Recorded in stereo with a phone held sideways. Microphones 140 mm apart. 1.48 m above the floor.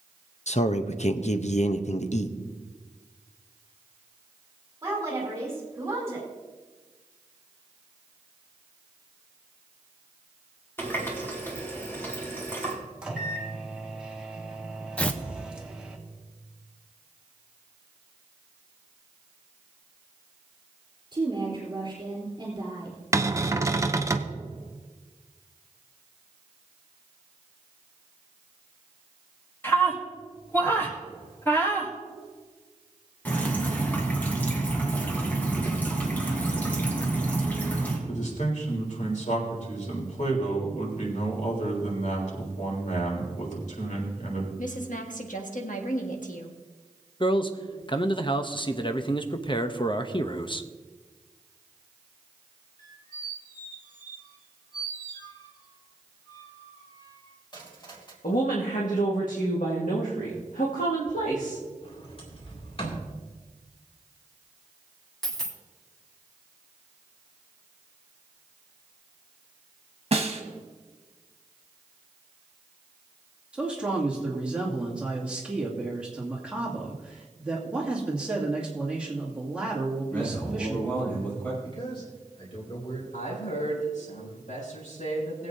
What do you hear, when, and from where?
0.5 s a man speaking: 60° left (ahead or behind), 0.7 m
4.8 s a woman speaking: 20° right (ahead or behind), 4 m
10.8 s a running tap: 15° left (ahead or behind), 2.5 m
13.0 s a microwave: 5° right (ahead or behind), 1.6 m
15.0 s tearing paper: 10° left (ahead or behind), 0.8 m
21.1 s a woman speaking: 35° right (ahead or behind), 3.5 m
23.1 s a cupboard door: 25° right (ahead or behind), 0.6 m
29.6 s a scream: 15° left (ahead or behind), 2.5 m
33.2 s dripping: 10° left (ahead or behind), 2 m
38.1 s a man speaking: 70° left (ahead or behind), 3.5 m
44.6 s a woman speaking: 80° left, 1.5 m
47.2 s a man speaking: 40° left (ahead or behind), 0.7 m
52.8 s a squeak: 35° left (ahead or behind), 2.5 m
58.2 s a woman speaking: 80° left, 1.6 m
61.8 s a sliding door: 45° left (ahead or behind), 2.5 m
65.2 s a dropped coin: 5° left (ahead or behind), 2.5 m
70.1 s a snare drum: 50° right (ahead or behind), 1.3 m
73.5 s a man speaking: 10° right (ahead or behind), 2.5 m
80.1 s a man speaking: 15° left (ahead or behind), 6 m
81.6 s a man speaking: 45° left (ahead or behind), 2.5 m
83.1 s a woman speaking: 85° left, 6 m